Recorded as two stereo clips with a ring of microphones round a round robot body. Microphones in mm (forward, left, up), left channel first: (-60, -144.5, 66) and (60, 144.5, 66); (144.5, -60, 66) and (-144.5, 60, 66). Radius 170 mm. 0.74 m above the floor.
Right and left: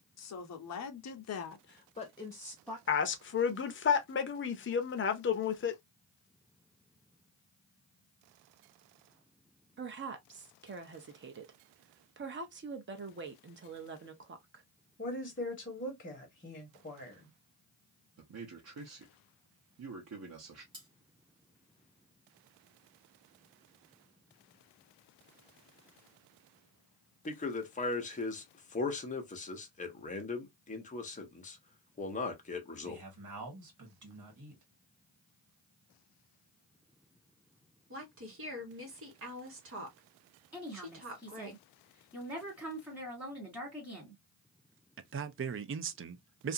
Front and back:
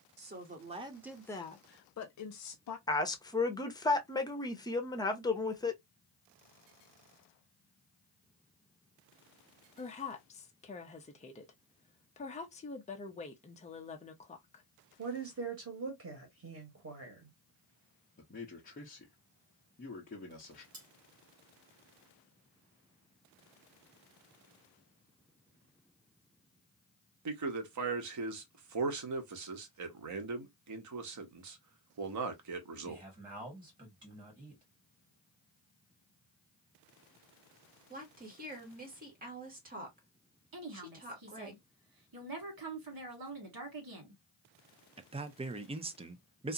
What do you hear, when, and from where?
0.2 s a woman speaking: 145° right, 0.9 m; by 2.8 s 20° right, 0.9 m
2.9 s a woman speaking: 95° right, 0.7 m
9.8 s a woman speaking: 35° left, 0.6 m
15.0 s a woman speaking: 170° right, 1.2 m
18.2 s a man speaking: 35° left, 0.7 m
20.7 s cutlery clinking: 145° left, 1.5 m
27.2 s a man speaking: straight behind, 0.9 m
32.8 s a man speaking: 85° left, 1.7 m
37.9 s a woman speaking: 100° left, 1.5 m
40.5 s a woman speaking: 155° left, 1.8 m
45.0 s a man speaking: 95° left, 0.5 m